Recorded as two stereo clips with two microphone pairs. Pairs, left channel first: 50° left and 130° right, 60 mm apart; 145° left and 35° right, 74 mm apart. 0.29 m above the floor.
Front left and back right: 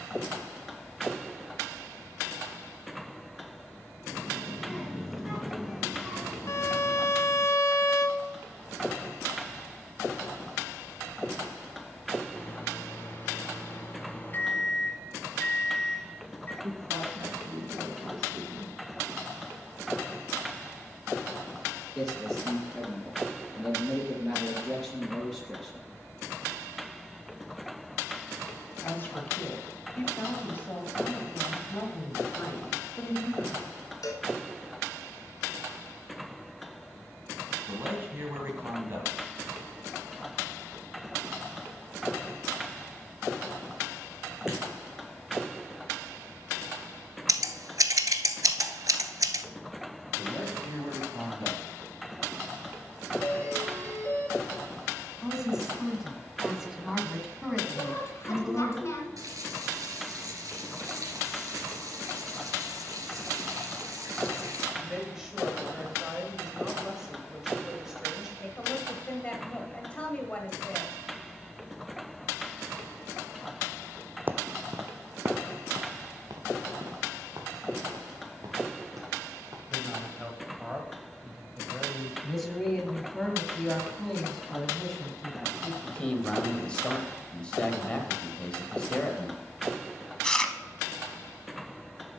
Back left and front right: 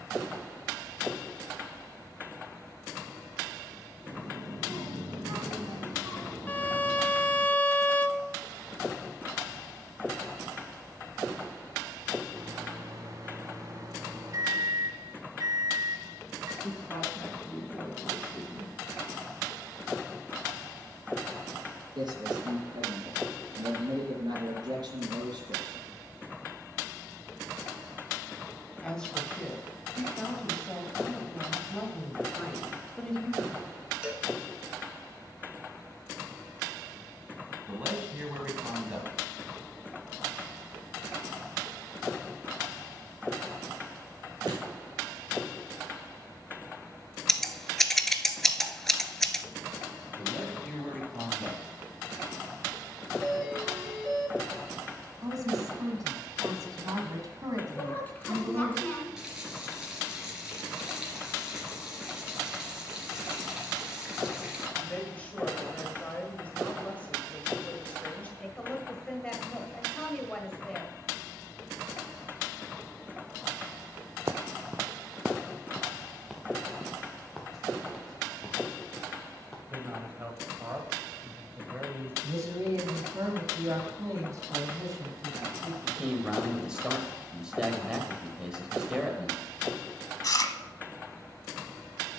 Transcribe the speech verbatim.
It's this impregnable, and admitted matter objection, no restriction. As for Kit, he found himself all at once not only free, but immutable. Select here where we climbed up. Select here where we climbed up. How is Missus Thornton? Asked Margaret hurriedly. I'm glad, ma'am. You may be sure that her anxiety was not lessened when she heard the strange... Take a look within that nook and tell me what is there. Could not have helped Carp, and he could rarely... Misery and infirmity are claims for admission to them. He became round with a start and staggered back a few paces to stare at me.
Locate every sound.
4.0 s a child speaking: 35° right, 4 m; by 7.5 s 80° right, 2 m
6.5 s a violin: 85° left, 0.5 m
12.4 s a microwave: 5° right, 1.5 m
16.6 s a woman speaking: 140° right, 3 m
21.9 s a man speaking: 45° right, 4 m
28.8 s a woman speaking: 75° left, 1.6 m
34.0 s a cowbell: 45° left, 1.4 m
37.7 s a man speaking: 95° right, 2.5 m
44.5 s a dropped coin: 50° right, 2.5 m
47.3 s scissors: 125° right, 0.7 m
50.2 s a man speaking: 130° right, 4.5 m
53.2 s a doorbell: 130° right, 3.5 m
55.2 s a woman speaking: 50° right, 1.9 m
57.8 s a woman speaking: 80° left, 2.5 m
59.2 s a running tap: 115° right, 2.5 m
64.8 s a woman speaking: 160° left, 1.5 m
68.4 s a woman speaking: 85° left, 1.5 m
74.3 s footsteps: 80° right, 0.5 m; by 79.6 s 130° right, 3 m
79.7 s a man speaking: 55° right, 1.5 m
82.2 s a man speaking: 35° right, 1.8 m
85.8 s a man speaking: 20° left, 1.3 m
90.2 s chewing: 125° left, 0.9 m